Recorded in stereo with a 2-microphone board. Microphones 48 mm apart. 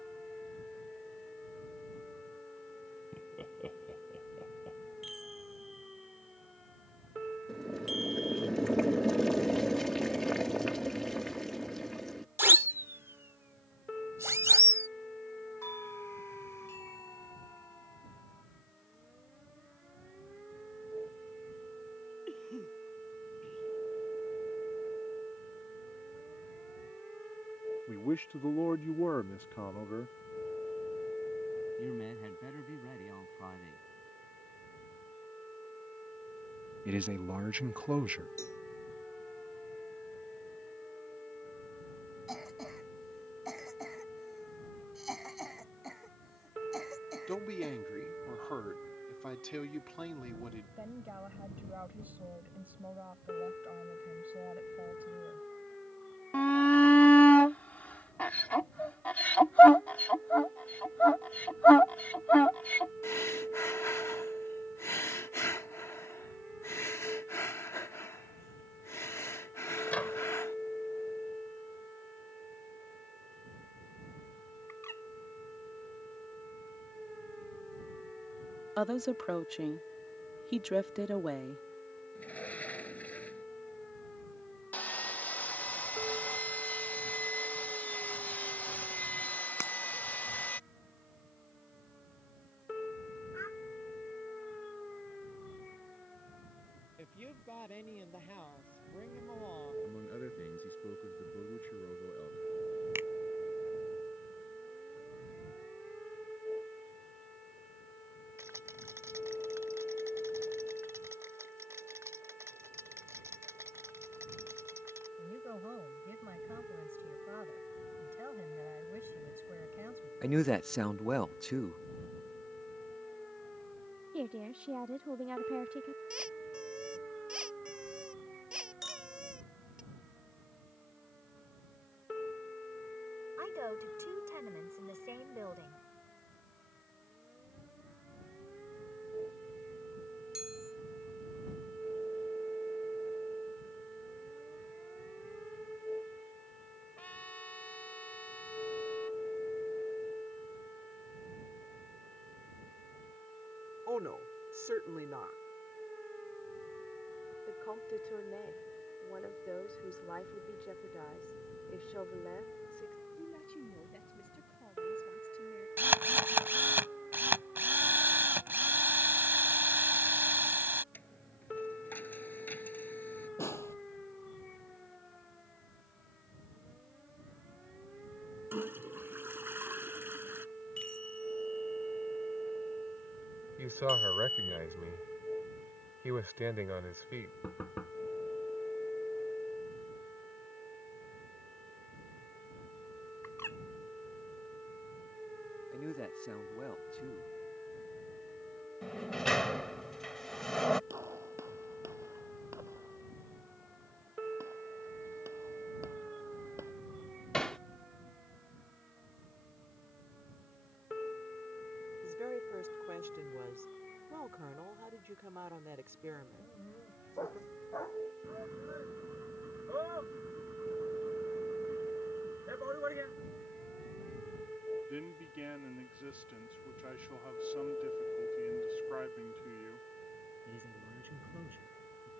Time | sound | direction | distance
3.1 | laughter | 25° left (ahead or behind) | ?
5.0 | a chime | 5° right (ahead or behind) | ?
7.5 | boiling | 10° left (ahead or behind) | ?
12.4 | a siren | 55° right (ahead or behind) | ?
15.6 | a doorbell | 75° left (ahead or behind) | ?
22.3 | a cough | 15° left (ahead or behind) | ?
27.9 | a man speaking | 50° left (ahead or behind) | ?
31.8 | a man speaking | 20° left (ahead or behind) | ?
36.9 | a man speaking | 30° right (ahead or behind) | ?
38.4 | a cowbell | 80° left | ?
42.3 | a cough | 5° right (ahead or behind) | ?
47.3 | a man speaking | 15° left (ahead or behind) | ?
50.8 | a woman speaking | 35° right (ahead or behind) | ?
56.3 | a shout | 35° left (ahead or behind) | ?
63.0 | breathing | 65° left (ahead or behind) | ?
69.9 | a microwave | 35° left (ahead or behind) | ?
74.7 | a bird | 80° left | ?
78.8 | a woman speaking | 5° right (ahead or behind) | ?
82.2 | a sliding door | 30° left (ahead or behind) | ?
84.7 | sawing | 35° left (ahead or behind) | ?
89.6 | breaking glass | 75° left (ahead or behind) | ?
93.3 | a child speaking | 75° left (ahead or behind) | ?
97.0 | a woman speaking | 30° left (ahead or behind) | ?
99.8 | a man speaking | 35° left (ahead or behind) | ?
103.0 | a finger snap | 60° right (ahead or behind) | ?
108.4 | a rattle | 70° right (ahead or behind) | ?
115.2 | a woman speaking | 60° right (ahead or behind) | ?
120.2 | a man speaking | 10° left (ahead or behind) | ?
124.1 | a woman speaking | 25° right (ahead or behind) | ?
126.1 | a squeak | 20° right (ahead or behind) | ?
128.8 | a clink | 10° right (ahead or behind) | ?
133.4 | a woman speaking | 75° right (ahead or behind) | ?
140.3 | a chime | 10° right (ahead or behind) | ?
147.0 | a trumpet | 35° left (ahead or behind) | ?
153.9 | a woman speaking | 65° right (ahead or behind) | ?
157.5 | a woman speaking | 25° left (ahead or behind) | ?
163.2 | a woman speaking | 25° left (ahead or behind) | ?
165.8 | a drill | 45° right (ahead or behind) | ?
170.9 | a dropped coin | 40° left (ahead or behind) | ?
173.4 | a snare drum | 70° left (ahead or behind) | ?
178.5 | a toilet flushing | 50° right (ahead or behind) | ?
180.8 | a chime | 20° left (ahead or behind) | ?
183.6 | a man speaking | 55° right (ahead or behind) | ?
187.4 | knocking | 30° left (ahead or behind) | ?
193.2 | a bird | 75° left (ahead or behind) | ?
195.7 | a man speaking | 20° left (ahead or behind) | ?
198.8 | a sliding door | 10° left (ahead or behind) | ?
200.9 | a gunshot | 85° right | ?
207.3 | hammering | 15° left (ahead or behind) | ?
212.0 | a woman speaking | 65° right (ahead or behind) | ?
216.4 | a dog barking | 85° left | ?
218.2 | a shout | 80° right | ?
224.9 | a man speaking | 30° right (ahead or behind) | ?
230.4 | a man speaking | 45° right (ahead or behind) | ?